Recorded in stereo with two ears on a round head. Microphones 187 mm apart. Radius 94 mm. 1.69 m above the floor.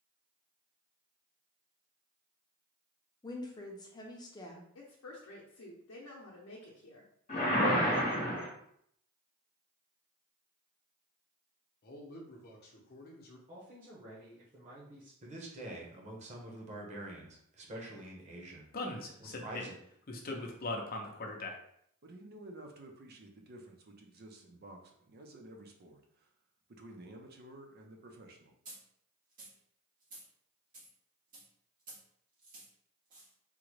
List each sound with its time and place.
3.2 s a woman speaking: 20° left (ahead or behind), 0.6 m
4.8 s a woman speaking: 75° left (ahead or behind), 0.7 m
7.3 s a whoosh: 35° left (ahead or behind), 0.9 m
11.8 s a man speaking: 50° left (ahead or behind), 0.8 m
13.5 s a man speaking: 40° right (ahead or behind), 1.0 m
15.2 s a man speaking: 35° right (ahead or behind), 0.9 m
18.7 s a man speaking: 45° left (ahead or behind), 0.6 m
22.0 s a man speaking: 45° right (ahead or behind), 0.6 m
28.6 s a dropped coin: 40° right (ahead or behind), 1.3 m